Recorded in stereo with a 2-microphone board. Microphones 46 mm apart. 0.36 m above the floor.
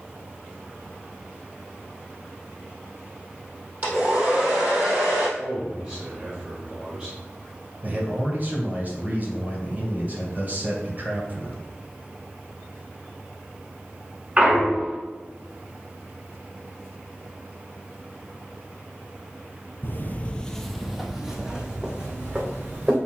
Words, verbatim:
They had already surmised the reason why the Indians had thus set a trap for them.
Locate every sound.
3.8 s a hair dryer: 35° right (ahead or behind), 2.5 m
5.4 s a man speaking: 20° right (ahead or behind), 1.6 m
7.8 s a man speaking: 40° right (ahead or behind), 2.0 m
14.4 s a clunk: 25° right (ahead or behind), 1.9 m
19.8 s footsteps: 55° left (ahead or behind), 0.5 m; by 23.0 s 25° right (ahead or behind), 2 m